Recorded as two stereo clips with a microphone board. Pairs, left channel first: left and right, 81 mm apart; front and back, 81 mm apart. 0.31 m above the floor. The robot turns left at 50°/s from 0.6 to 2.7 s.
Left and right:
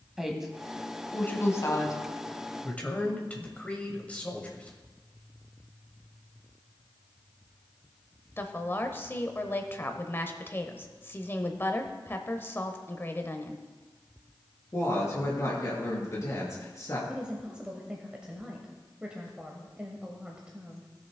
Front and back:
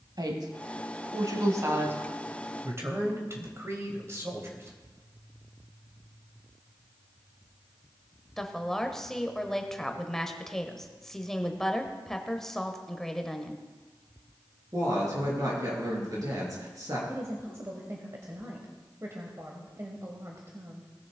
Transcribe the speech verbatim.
Right. Portugal's solid. Returned to the creed of soldiers. Stuff a large sea or lake trout with mashed potatoes, seasoning with butter, pepper, salt, and grated onion. Was, who had not yet learned the dance, said, "It is impossible to think of it tonight," returned Barbara in an alarmed tone.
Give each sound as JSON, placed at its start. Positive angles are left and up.
{"t": 0.2, "sound": "a woman speaking", "azimuth_deg": -175, "distance_m": 1.7}
{"t": 2.6, "sound": "a man speaking", "azimuth_deg": 155, "distance_m": 1.8}
{"t": 8.4, "sound": "a woman speaking", "azimuth_deg": 80, "distance_m": 0.9}
{"t": 14.7, "sound": "a woman speaking", "azimuth_deg": 140, "distance_m": 4.5}
{"t": 17.1, "sound": "a woman speaking", "azimuth_deg": -160, "distance_m": 1.2}